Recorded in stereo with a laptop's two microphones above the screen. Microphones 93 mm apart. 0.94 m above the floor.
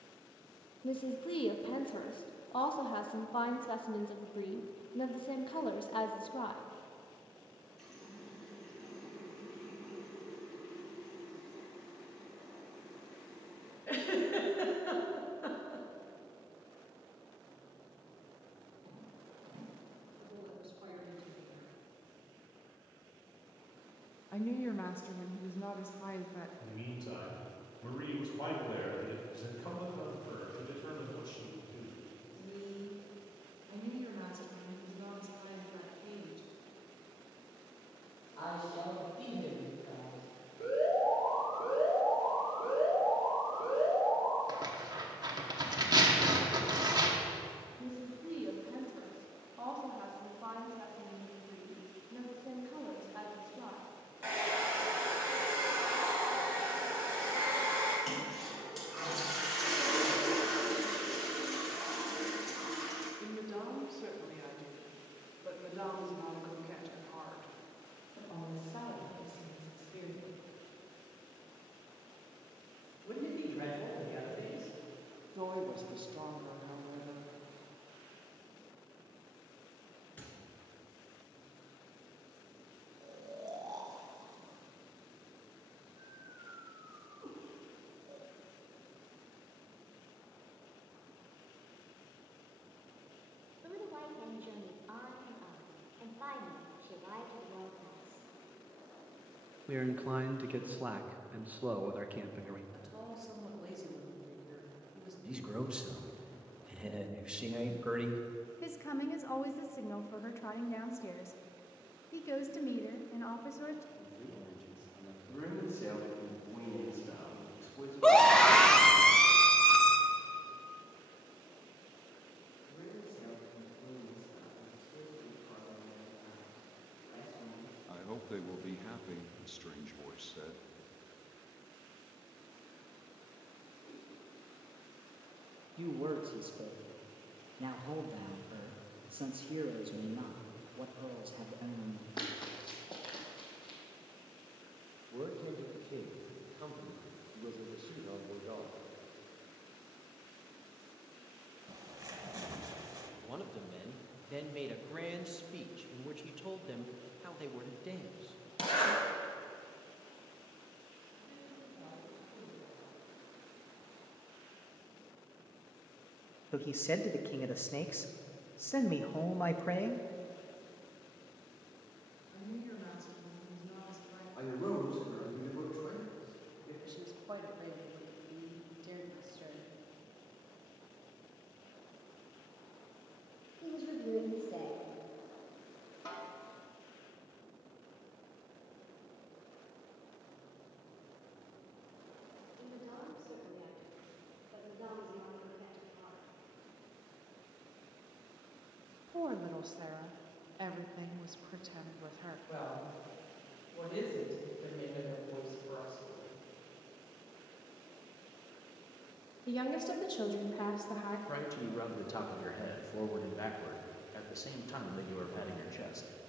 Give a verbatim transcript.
Missus Lee of Penshurst also has some fine specimens of the breed and of the same colours as described. I knew your master when he was not as high as that. In the meantime, Marie was quite aware that it was incumbent on her to determine what she would do. Me, I knew your master when he was not as high as that cage. I shall feed him, guys. Missus Lee of Penshurst also has some fine specimens of the breed and of the same colours as described. In Madame, certainly I do. But Madame is not a coquette at heart. But on the side it seems experienced. Wouldn't it be dreadful in the other case? Dolly was the stronger, however. Through the white men journeyed on and on, and finally she arrived at the royal palace. We are inclined to get slack and slow with our camping arrangements. A tall, somewhat lazy-looking figure. He was. He's grown some. And you've seen Aunt Gertie? His coming is always the signal for her trotting downstairs. He goes to meet her and offers her a t- three oranges and a broom and silk and winged style. Exquisite. I hope they will be happy, the strange voice said. Few words he spoke. Now hold thou her, since heroes may not, what earls have owned. Word came to the king, company, who was in pursuit of your daughter. One of the men then made a grand speech in which he told them how they were to dance. So he said to the king of the snakes, "Send me home, I pray." I knew your master when he was not as high. I arose and heard the about trains. She was quite afraid to look at me, dared not stir. He was reviewing his day. In Madame, certainly I do. But Madame is not a coquette at heart. Poor little Sarah. Everything was pretend with her. Well, what is it that made her voice brusque? The youngest of the children passed the high. Try to rub the top of your head forward and backward at the same time that you are patting your chest.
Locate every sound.
0.8 s a woman speaking: 65° left (ahead or behind), 0.7 m
7.8 s a running tap: 5° left (ahead or behind), 1.7 m
13.9 s a giggle: 20° left (ahead or behind), 0.9 m
18.9 s a rattle: 85° right, 1.7 m
20.2 s a woman speaking: 85° right, 2.5 m
24.3 s a woman speaking: 20° left (ahead or behind), 0.5 m
26.6 s a man speaking: 50° left (ahead or behind), 3 m
32.3 s a woman speaking: 70° left (ahead or behind), 3.5 m
33.7 s a woman speaking: 75° right (ahead or behind), 2.5 m
38.4 s a woman speaking: 85° left, 4 m
40.6 s an alarm: 65° left (ahead or behind), 4 m
44.5 s tearing paper: 45° right (ahead or behind), 1.0 m
47.8 s a woman speaking: 15° right (ahead or behind), 1.1 m
54.2 s a hair dryer: 20° right (ahead or behind), 2 m
58.1 s a toilet flushing: centre (ahead or behind), 1.8 m
63.2 s a woman speaking: 5° right (ahead or behind), 1.3 m
68.2 s a woman speaking: 70° left (ahead or behind), 1.9 m
73.0 s a man speaking: 35° left (ahead or behind), 2.5 m
75.3 s a woman speaking: 60° right (ahead or behind), 1.0 m
80.2 s a squeak: 15° left (ahead or behind), 1.8 m
83.0 s snoring: 45° right (ahead or behind), 0.8 m
87.2 s a cat meowing: 10° right (ahead or behind), 3 m
93.6 s a woman speaking: 20° right (ahead or behind), 1.2 m
99.7 s a man speaking: 20° right (ahead or behind), 0.7 m
102.7 s a woman speaking: 5° right (ahead or behind), 1.6 m
105.2 s a man speaking: 10° right (ahead or behind), 1.1 m
108.6 s a woman speaking: 30° left (ahead or behind), 0.6 m
113.9 s a man speaking: 10° left (ahead or behind), 1.2 m
115.3 s a man speaking: 25° left (ahead or behind), 1.8 m
118.0 s a scream: 5° left (ahead or behind), 0.8 m
122.7 s a man speaking: 65° left (ahead or behind), 4 m
127.9 s a man speaking: 5° left (ahead or behind), 0.7 m
133.8 s a cat meowing: 80° left, 1.8 m
135.8 s a man speaking: 70° right (ahead or behind), 0.9 m
142.2 s running footsteps: 60° left (ahead or behind), 1.9 m; by 143.8 s 65° left (ahead or behind), 2 m
145.1 s a man speaking: 60° right (ahead or behind), 0.9 m
151.7 s a bird: 40° right (ahead or behind), 0.8 m
153.2 s a man speaking: 5° right (ahead or behind), 0.6 m
158.6 s a zipper: 65° left (ahead or behind), 2.5 m
161.2 s a woman speaking: 15° left (ahead or behind), 3 m
166.5 s a man speaking: 25° left (ahead or behind), 0.8 m
172.3 s a woman speaking: 40° left (ahead or behind), 3 m
174.3 s a man speaking: 55° left (ahead or behind), 2.5 m
176.8 s a woman speaking: 50° right (ahead or behind), 1.1 m
183.6 s a woman speaking: 45° left (ahead or behind), 1.0 m
186.1 s a snare drum: 40° left (ahead or behind), 1.8 m
192.6 s a woman speaking: 80° right, 1.6 m
199.1 s a woman speaking: 55° right (ahead or behind), 0.5 m
202.5 s a woman speaking: 75° left (ahead or behind), 3.5 m
209.5 s a woman speaking: 50° left (ahead or behind), 1.3 m
211.3 s a man speaking: 35° left (ahead or behind), 1.0 m